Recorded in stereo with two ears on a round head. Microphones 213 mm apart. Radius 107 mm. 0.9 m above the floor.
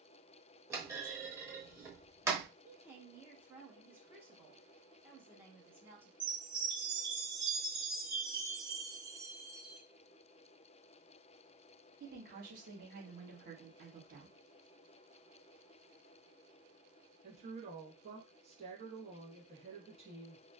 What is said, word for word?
came near throwing his crucible. That was the name of this mountain. Peeping cautiously behind the window curtain, I looked out. And through it all, Buck staggered along at the head of the team,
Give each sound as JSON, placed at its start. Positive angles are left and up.
{"t": 0.7, "sound": "a clunk", "side_deg": -10, "distance_m": 0.8}
{"t": 2.6, "sound": "a woman speaking", "side_deg": -10, "distance_m": 0.8}
{"t": 6.2, "sound": "a chime", "side_deg": -20, "distance_m": 2.0}
{"t": 12.0, "sound": "a woman speaking", "side_deg": -35, "distance_m": 1.1}
{"t": 17.2, "sound": "a woman speaking", "side_deg": -25, "distance_m": 1.2}